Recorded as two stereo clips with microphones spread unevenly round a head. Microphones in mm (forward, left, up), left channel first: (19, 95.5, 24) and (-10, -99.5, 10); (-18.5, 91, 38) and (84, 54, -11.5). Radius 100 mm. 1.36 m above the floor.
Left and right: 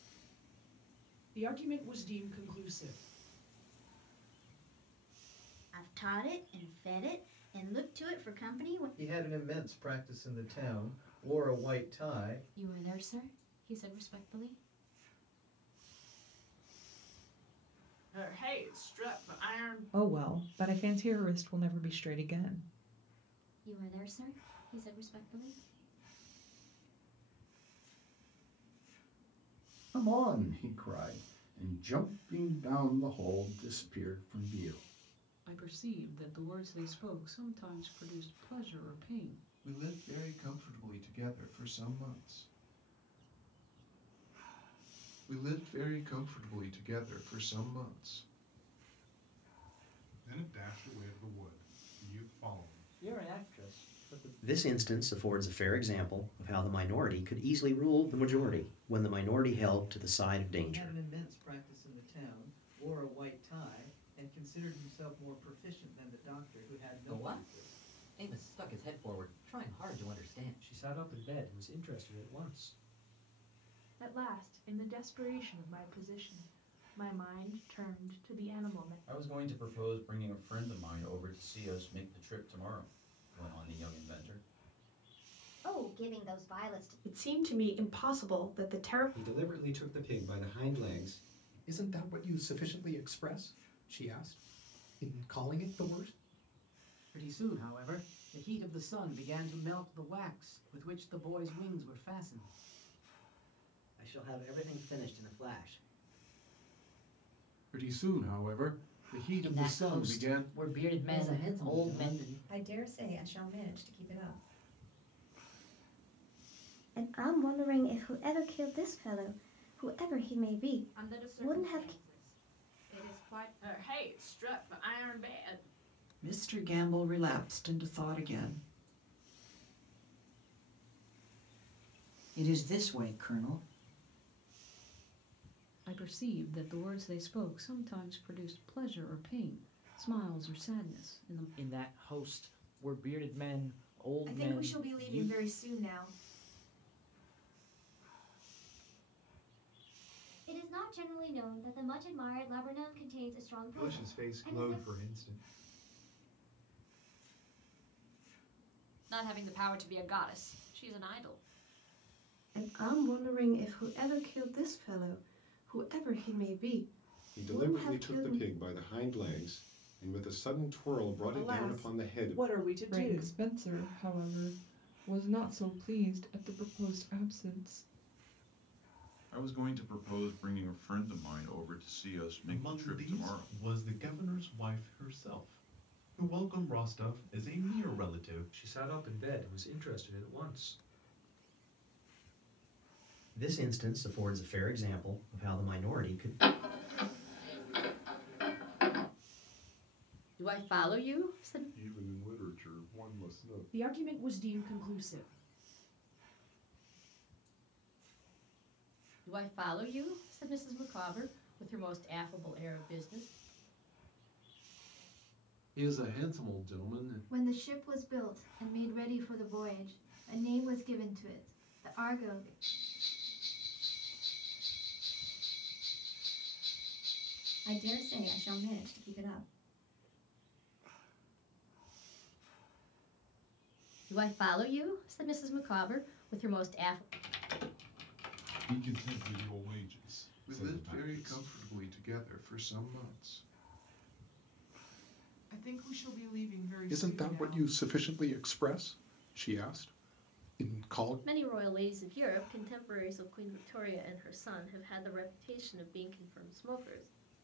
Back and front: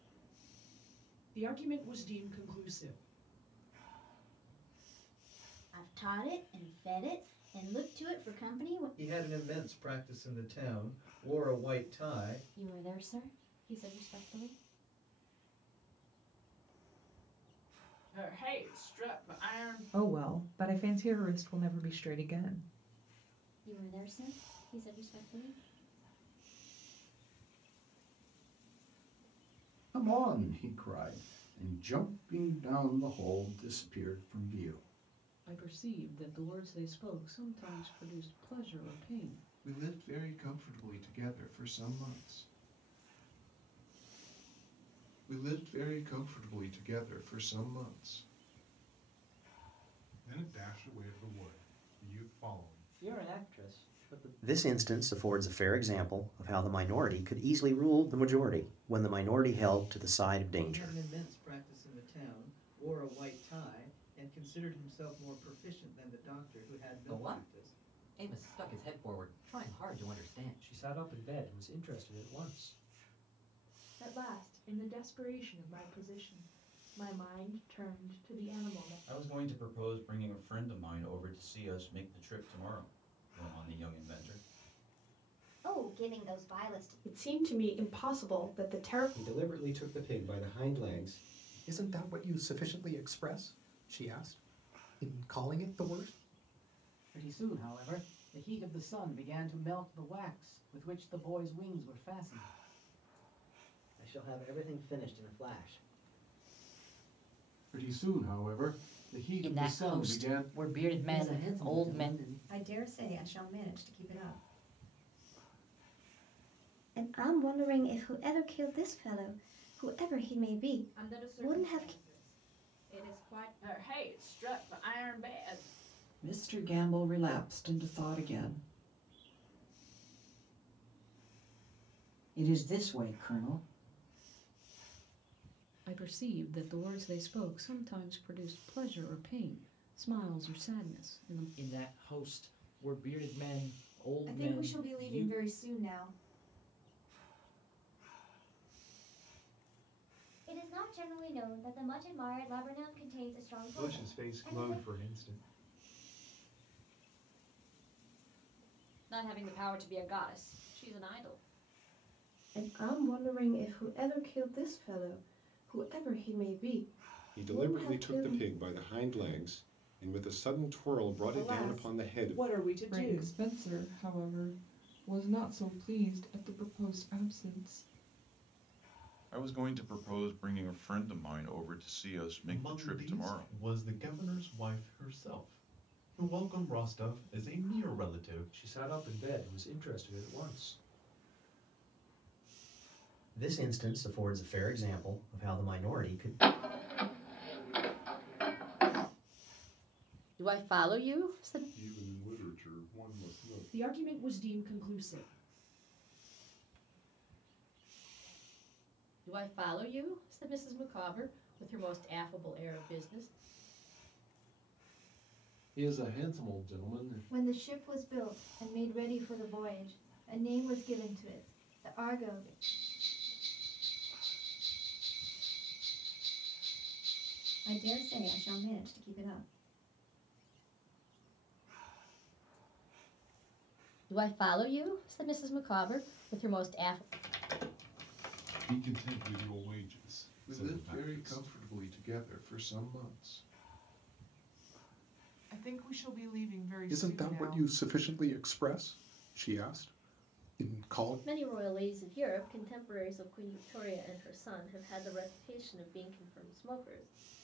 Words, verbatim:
The argument was deemed conclusive. I've taught it and fed it and looked to it for company. He had an immense practice in the town, wore a white tie. You were there, sir? He said respectfully. Her head struck the iron. Oh well, but I fancy her wrist will never be straight again. You were there, sir? He said respectfully. Come on, he cried, and jumping down the hall disappeared from view. I perceived that the words they spoke sometimes produced pleasure or pain. We lived very comfortably together for some months. We lived very comfortably together for some months. Then it dashed away to the wood. The youth followed. You're an actress. But the... This instance affords a fair example of how the minority could easily rule the majority when the minority held to the side of danger. He had an immense practice in the town, wore a white tie, and considered himself more proficient than the doctor who had no what? practice. Amos stuck his head forward, trying hard to understand. She sat up in bed and was interested at once. At last, in the desperation of my position, my mind turned to the animal. I was going to propose bringing a friend of mine over to see us make the trip tomorrow, went on the young inventor. Oh, giving those violets to... It seemed to me impossible that the terrible... He deliberately took the pig by the hind legs. Isn't that what you sufficiently express, she asked, in calling it the worst? Pretty soon, however, the heat of the sun began to melt the wax with which the boy's wings were fastened. I shall have everything finished in a flash. Pretty soon, however, the heat in of the sun host, began... where bearded men, old men... I dare say I shall manage to keep it up. And I'm wondering if whoever killed this fellow, whoever he may be, Under the wouldn't have... It is quite... Her head struck the iron bed. Mister Gamble relapsed into thought again. It is this way, Colonel. I perceived that the words they spoke sometimes produced pleasure or pain, smiles or sadness. In, the... in that host were bearded men, old men... I think men, we shall be leaving you... very soon now. It is not generally known that the much-admired laburnum contains a strong... Bush's face glowed for an instant. Not having the power to be a goddess, she's an idol. And I'm wondering if whoever killed this fellow, whoever he may be... He deliberately took the pig by the hind legs, and with a sudden twirl brought Alas, it down upon the head. What are we to Frank do? Frank Spencer, however, was not so pleased at the proposed absence. I was going to propose bringing a friend of mine over to see us make Among the trip these tomorrow. Was the governor's wife herself, who welcomed Rostov as a near relative. She sat up in bed and was interested at once. This instance affords a fair example of how the minority could... Do I follow you? Even in literature, one must know. The argument was deemed conclusive. Do I follow you? Said Missus Micawber, with her most affable air of business. He is a handsome old gentleman. When the ship was built and made ready for the voyage, a name was given to it, the Argo. I dare say I shall manage to keep it up. Do I follow you? Said Missus Micawber, with her most affable... Be content with your wages. We lived very comfortably together for some months. I think we shall be leaving very Isn't soon Isn't that now. What you sufficiently express? She asked. In call. Many royal ladies of Europe, contemporaries of Queen Victoria and her son, have had the reputation of being confirmed smokers.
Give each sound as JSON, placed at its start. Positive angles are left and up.
{"t": 1.4, "sound": "a woman speaking", "azimuth_deg": -35, "distance_m": 1.2}
{"t": 5.7, "sound": "a woman speaking", "azimuth_deg": -70, "distance_m": 0.7}
{"t": 9.0, "sound": "a man speaking", "azimuth_deg": -40, "distance_m": 1.4}
{"t": 12.6, "sound": "a woman speaking", "azimuth_deg": -120, "distance_m": 0.8}
{"t": 18.1, "sound": "a woman speaking", "azimuth_deg": -100, "distance_m": 1.3}
{"t": 19.9, "sound": "a woman speaking", "azimuth_deg": -55, "distance_m": 0.5}
{"t": 23.6, "sound": "a woman speaking", "azimuth_deg": -105, "distance_m": 1.0}
{"t": 29.9, "sound": "a man speaking", "azimuth_deg": -25, "distance_m": 0.8}
{"t": 35.5, "sound": "a woman speaking", "azimuth_deg": -100, "distance_m": 1.0}
{"t": 39.6, "sound": "a man speaking", "azimuth_deg": -40, "distance_m": 1.5}
{"t": 45.3, "sound": "a man speaking", "azimuth_deg": -35, "distance_m": 1.0}
{"t": 50.2, "sound": "a man speaking", "azimuth_deg": -60, "distance_m": 1.3}
{"t": 53.0, "sound": "a man speaking", "azimuth_deg": 5, "distance_m": 0.7}
{"t": 54.4, "sound": "a man speaking", "azimuth_deg": 35, "distance_m": 0.6}
{"t": 60.6, "sound": "a man speaking", "azimuth_deg": -30, "distance_m": 1.4}
{"t": 67.1, "sound": "a man speaking", "azimuth_deg": -30, "distance_m": 1.1}
{"t": 70.6, "sound": "a man speaking", "azimuth_deg": -35, "distance_m": 1.5}
{"t": 74.0, "sound": "a woman speaking", "azimuth_deg": -105, "distance_m": 0.5}
{"t": 79.1, "sound": "a man speaking", "azimuth_deg": -40, "distance_m": 1.4}
{"t": 85.6, "sound": "a woman speaking", "azimuth_deg": 0, "distance_m": 0.9}
{"t": 87.0, "sound": "a woman speaking", "azimuth_deg": -95, "distance_m": 0.8}
{"t": 89.2, "sound": "a man speaking", "azimuth_deg": -90, "distance_m": 1.1}
{"t": 91.7, "sound": "a man speaking", "azimuth_deg": 30, "distance_m": 0.9}
{"t": 97.1, "sound": "a man speaking", "azimuth_deg": -110, "distance_m": 0.9}
{"t": 104.0, "sound": "a man speaking", "azimuth_deg": -90, "distance_m": 1.1}
{"t": 107.7, "sound": "a man speaking", "azimuth_deg": -60, "distance_m": 0.7}
{"t": 109.4, "sound": "a man speaking", "azimuth_deg": 60, "distance_m": 0.9}
{"t": 111.1, "sound": "a man speaking", "azimuth_deg": -30, "distance_m": 0.9}
{"t": 112.5, "sound": "a woman speaking", "azimuth_deg": -40, "distance_m": 1.4}
{"t": 117.0, "sound": "a woman speaking", "azimuth_deg": -15, "distance_m": 0.7}
{"t": 121.0, "sound": "a woman speaking", "azimuth_deg": -95, "distance_m": 0.8}
{"t": 123.6, "sound": "a woman speaking", "azimuth_deg": -80, "distance_m": 1.1}
{"t": 126.2, "sound": "a woman speaking", "azimuth_deg": -105, "distance_m": 1.0}
{"t": 132.4, "sound": "a man speaking", "azimuth_deg": -105, "distance_m": 1.0}
{"t": 135.9, "sound": "a woman speaking", "azimuth_deg": -10, "distance_m": 0.5}
{"t": 141.6, "sound": "a man speaking", "azimuth_deg": -175, "distance_m": 0.6}
{"t": 144.3, "sound": "a woman speaking", "azimuth_deg": -80, "distance_m": 1.0}
{"t": 150.5, "sound": "a woman speaking", "azimuth_deg": -90, "distance_m": 1.3}
{"t": 153.8, "sound": "a man speaking", "azimuth_deg": -80, "distance_m": 1.1}
{"t": 159.1, "sound": "a woman speaking", "azimuth_deg": -95, "distance_m": 0.6}
{"t": 162.6, "sound": "a woman speaking", "azimuth_deg": -105, "distance_m": 0.8}
{"t": 167.4, "sound": "a man speaking", "azimuth_deg": 15, "distance_m": 0.7}
{"t": 171.3, "sound": "a woman speaking", "azimuth_deg": -175, "distance_m": 0.6}
{"t": 172.9, "sound": "a woman speaking", "azimuth_deg": -50, "distance_m": 0.7}
{"t": 179.3, "sound": "a man speaking", "azimuth_deg": 75, "distance_m": 0.7}
{"t": 182.5, "sound": "a man speaking", "azimuth_deg": -50, "distance_m": 1.3}
{"t": 188.5, "sound": "a man speaking", "azimuth_deg": -70, "distance_m": 1.1}
{"t": 193.3, "sound": "a man speaking", "azimuth_deg": -50, "distance_m": 1.3}
{"t": 196.4, "sound": "a door slam", "azimuth_deg": 95, "distance_m": 0.6}
{"t": 200.4, "sound": "a woman speaking", "azimuth_deg": 40, "distance_m": 0.6}
{"t": 201.8, "sound": "a man speaking", "azimuth_deg": 155, "distance_m": 0.7}
{"t": 203.7, "sound": "a woman speaking", "azimuth_deg": -40, "distance_m": 0.7}
{"t": 209.3, "sound": "a woman speaking", "azimuth_deg": -10, "distance_m": 1.0}
{"t": 215.8, "sound": "a man speaking", "azimuth_deg": -85, "distance_m": 0.8}
{"t": 217.3, "sound": "a woman speaking", "azimuth_deg": -95, "distance_m": 1.3}
{"t": 222.6, "sound": "a bell", "azimuth_deg": -10, "distance_m": 1.2}
{"t": 227.7, "sound": "a woman speaking", "azimuth_deg": -55, "distance_m": 1.1}
{"t": 234.1, "sound": "a woman speaking", "azimuth_deg": 100, "distance_m": 0.6}
{"t": 237.1, "sound": "typing on a keyboard", "azimuth_deg": 85, "distance_m": 0.6}
{"t": 238.7, "sound": "a man speaking", "azimuth_deg": -40, "distance_m": 1.5}
{"t": 240.5, "sound": "a man speaking", "azimuth_deg": -65, "distance_m": 1.0}
{"t": 245.5, "sound": "a woman speaking", "azimuth_deg": 50, "distance_m": 1.0}
{"t": 246.9, "sound": "a man speaking", "azimuth_deg": -10, "distance_m": 0.5}
{"t": 251.2, "sound": "a woman speaking", "azimuth_deg": -100, "distance_m": 0.6}